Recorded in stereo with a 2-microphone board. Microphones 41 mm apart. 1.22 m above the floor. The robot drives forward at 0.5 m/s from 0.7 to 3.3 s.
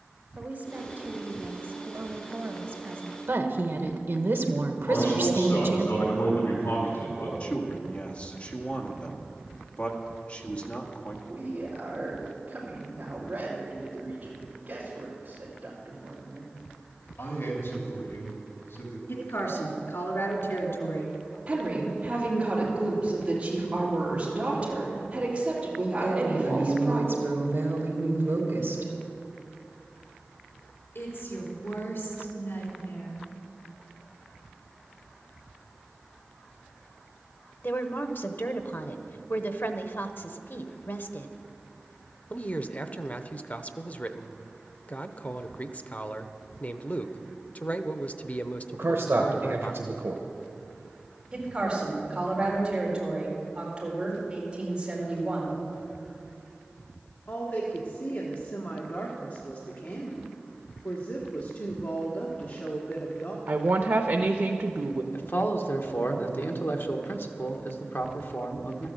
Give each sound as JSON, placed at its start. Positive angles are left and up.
{"t": 0.3, "sound": "a woman speaking", "side_deg": -45, "distance_m": 2.5}
{"t": 3.3, "sound": "a woman speaking", "side_deg": -70, "distance_m": 1.4}
{"t": 4.9, "sound": "a man speaking", "side_deg": 80, "distance_m": 5.0}
{"t": 7.4, "sound": "a man speaking", "side_deg": 35, "distance_m": 1.8}
{"t": 11.2, "sound": "a man speaking", "side_deg": -40, "distance_m": 3.0}
{"t": 17.2, "sound": "a man speaking", "side_deg": 80, "distance_m": 3.0}
{"t": 19.1, "sound": "a woman speaking", "side_deg": 85, "distance_m": 3.0}
{"t": 21.5, "sound": "a woman speaking", "side_deg": -30, "distance_m": 3.5}
{"t": 26.0, "sound": "a woman speaking", "side_deg": -70, "distance_m": 3.0}
{"t": 30.9, "sound": "a woman speaking", "side_deg": 65, "distance_m": 4.0}
{"t": 37.6, "sound": "a woman speaking", "side_deg": 60, "distance_m": 1.0}
{"t": 42.3, "sound": "a man speaking", "side_deg": 40, "distance_m": 0.7}
{"t": 48.7, "sound": "a man speaking", "side_deg": -75, "distance_m": 1.1}
{"t": 51.3, "sound": "a woman speaking", "side_deg": -25, "distance_m": 4.5}
{"t": 57.3, "sound": "a woman speaking", "side_deg": 50, "distance_m": 1.4}
{"t": 63.5, "sound": "a woman speaking", "side_deg": -85, "distance_m": 0.7}
{"t": 65.1, "sound": "a man speaking", "side_deg": 65, "distance_m": 1.3}